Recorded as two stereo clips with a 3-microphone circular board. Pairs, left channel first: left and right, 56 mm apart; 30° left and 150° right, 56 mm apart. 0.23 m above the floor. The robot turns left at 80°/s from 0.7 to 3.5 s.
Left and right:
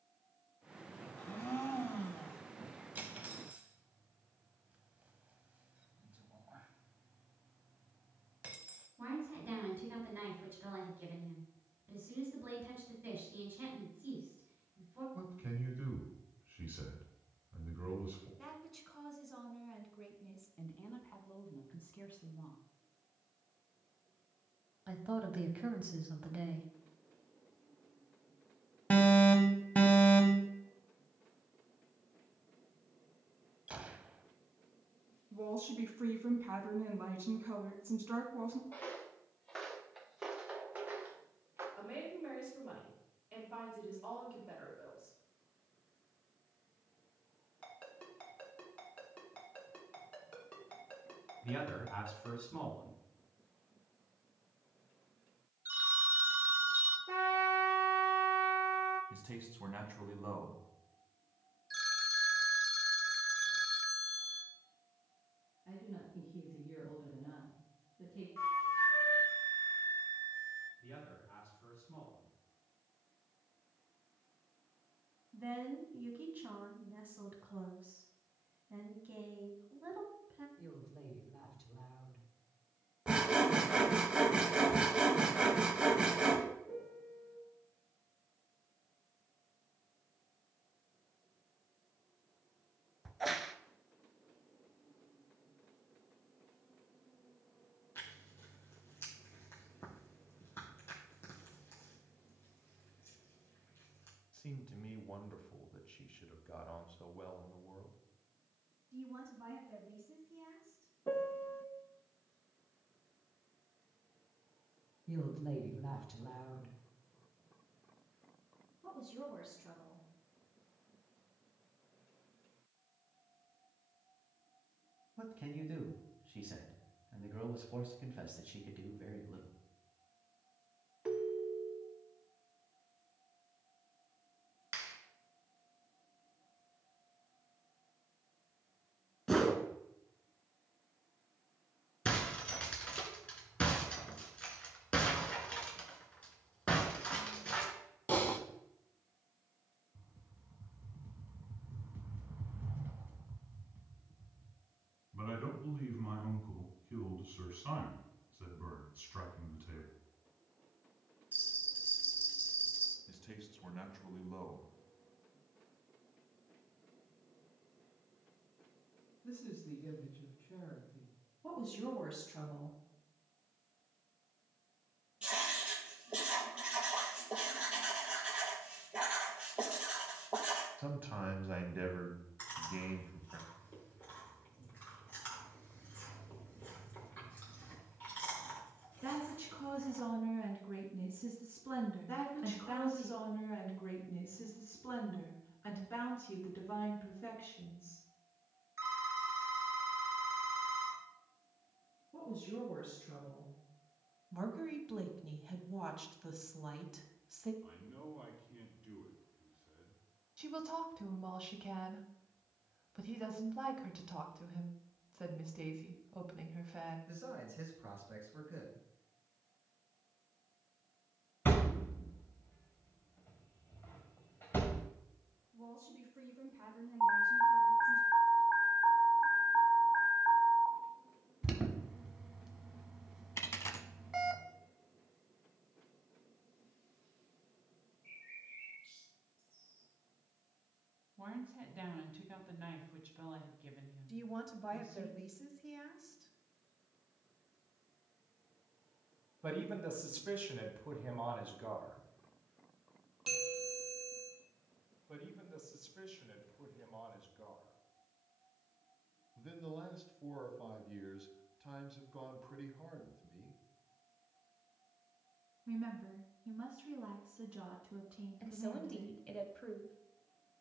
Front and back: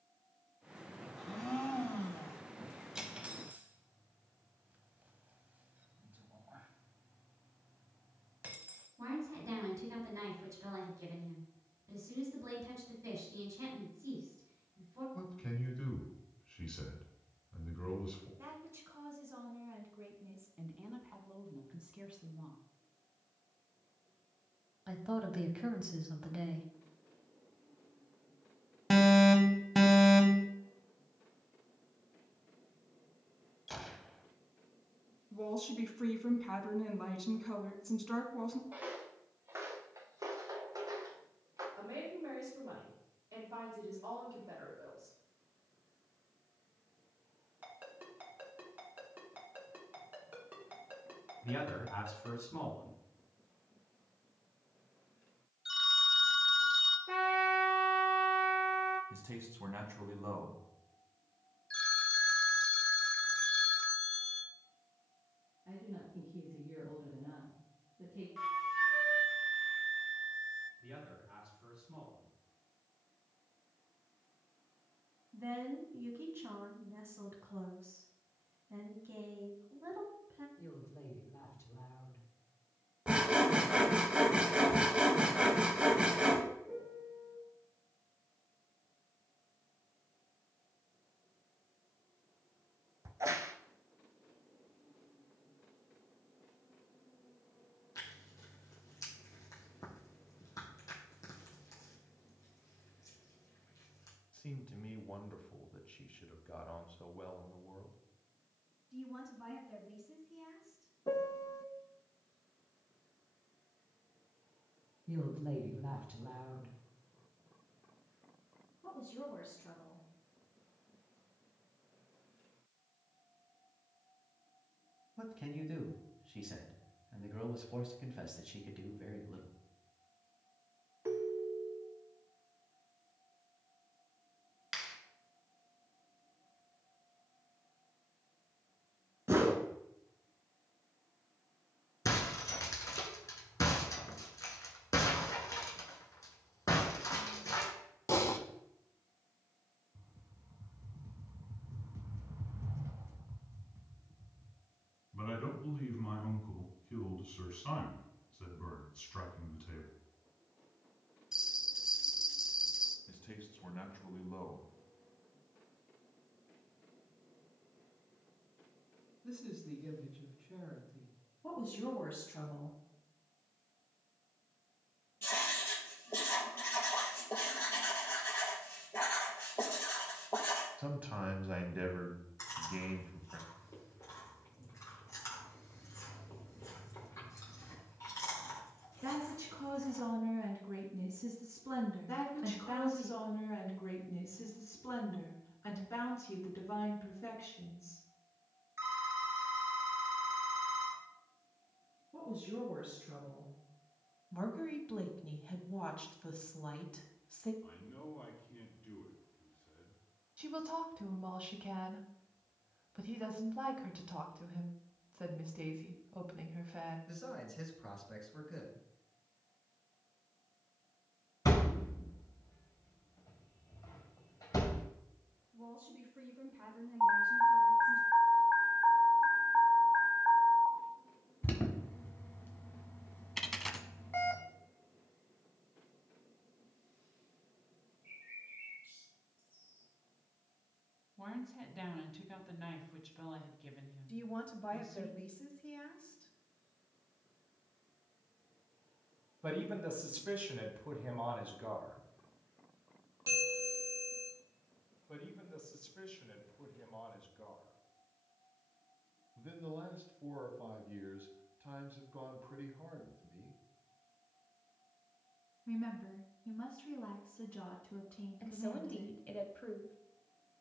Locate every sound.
1.1 s a blender: 135° left, 2 m; by 2.4 s 35° left, 2 m
3.0 s cutlery clinking: 80° right, 0.8 m; by 8.9 s 125° right, 0.8 m
9.0 s a woman speaking: 140° right, 4 m
15.1 s a man speaking: 45° right, 2.5 m
18.4 s a woman speaking: 175° left, 1.9 m
20.6 s a woman speaking: 140° left, 1.6 m
24.9 s a woman speaking: 95° right, 1.0 m
28.9 s an alarm: 115° left, 0.9 m
33.7 s a gunshot: 60° right, 0.6 m
35.3 s a woman speaking: 55° right, 1.9 m
38.7 s footsteps: 150° left, 1.7 m; by 41.7 s 135° right, 1.9 m
41.8 s a woman speaking: 160° right, 5 m
47.6 s a ringtone: 155° left, 2.0 m
51.4 s a man speaking: 25° left, 3 m
55.6 s a phone ringing: 75° right, 0.9 m
57.1 s a trumpet: 75° right, 1.9 m
59.1 s a man speaking: 135° right, 1.3 m
61.7 s a phone ringing: 10° left, 0.9 m
65.7 s a woman speaking: 170° left, 3 m
68.4 s a flute: 125° left, 1.0 m
70.8 s a man speaking: 150° left, 3 m
75.3 s a woman speaking: 130° right, 1.4 m
80.6 s a woman speaking: 5° left, 4.5 m
83.1 s sawing: 120° right, 0.9 m
86.7 s a piano: 175° right, 5 m
93.0 s a crack: straight behind, 0.6 m
98.0 s tearing paper: 45° left, 2.5 m
104.3 s a man speaking: 55° left, 1.0 m
108.9 s a woman speaking: 65° right, 2.5 m
111.1 s a piano: 40° left, 0.6 m
115.1 s a woman speaking: 175° left, 1.3 m
118.8 s a woman speaking: 20° right, 2.5 m
125.2 s a man speaking: 85° right, 1.5 m
131.1 s a ringtone: 155° right, 0.6 m
134.7 s a clap: 65° right, 2 m
139.3 s a whoosh: 170° left, 1.1 m
142.1 s breaking glass: 25° left, 1.6 m
148.1 s typing on a keyboard: 40° left, 0.7 m
149.9 s a rattle: 135° right, 0.8 m
155.1 s a man speaking: 35° right, 3.5 m
161.3 s a bell: 135° left, 0.7 m
163.1 s a man speaking: 5° right, 1.4 m
169.2 s a man speaking: 130° left, 2.5 m
171.4 s a woman speaking: 15° left, 1.8 m
175.2 s writing: 20° right, 2.5 m
180.8 s a man speaking: 105° right, 1.4 m
182.4 s chewing: 35° left, 3.5 m
189.0 s a woman speaking: 140° right, 2.5 m
192.1 s a woman speaking: 50° left, 3 m
198.8 s a phone ringing: 120° right, 1.6 m
202.1 s a woman speaking: 145° left, 2.5 m
204.3 s a woman speaking: 15° right, 1.4 m
207.6 s a man speaking: 25° right, 3 m
210.4 s a woman speaking: 135° right, 1.1 m
217.1 s a man speaking: 55° right, 2.5 m
221.4 s a thud: 35° left, 5 m
225.5 s a woman speaking: 110° right, 2 m
227.0 s an alarm: 155° left, 1.4 m
231.4 s an alarm: 15° right, 1.1 m
233.4 s a dropped coin: 110° left, 0.6 m
238.0 s a bird: 165° left, 5 m
241.2 s a woman speaking: 60° right, 1.6 m
244.1 s a woman speaking: 10° right, 1.1 m
249.4 s a man speaking: 115° right, 1.5 m
253.3 s a bell: 175° right, 2.5 m
255.1 s a man speaking: 25° right, 1.5 m
259.4 s a man speaking: 170° right, 1.1 m
265.7 s a woman speaking: 25° right, 2.5 m
268.4 s a woman speaking: 35° left, 1.0 m